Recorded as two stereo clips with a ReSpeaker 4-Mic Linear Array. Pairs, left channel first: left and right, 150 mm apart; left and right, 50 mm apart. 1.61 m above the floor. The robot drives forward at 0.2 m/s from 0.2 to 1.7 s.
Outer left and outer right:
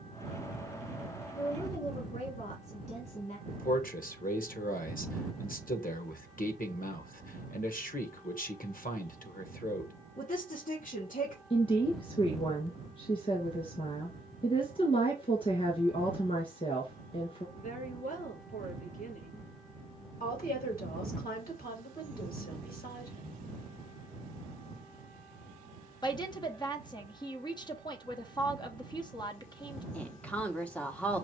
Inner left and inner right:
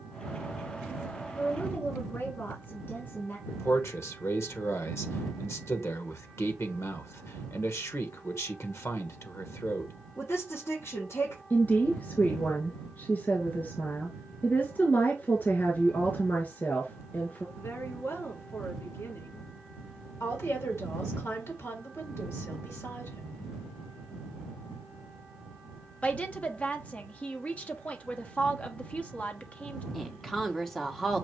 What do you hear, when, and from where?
1.4 s a woman speaking: 65° left (ahead or behind), 1.8 m
3.5 s a man speaking: 70° left (ahead or behind), 1.1 m
10.2 s a woman speaking: 70° left (ahead or behind), 3.5 m
11.5 s a woman speaking: 50° left (ahead or behind), 1.3 m
17.6 s a woman speaking: 70° left (ahead or behind), 4 m
20.2 s a woman speaking: 80° left, 3 m
26.0 s a woman speaking: 30° left (ahead or behind), 1.1 m
29.9 s a woman speaking: 10° left (ahead or behind), 1.0 m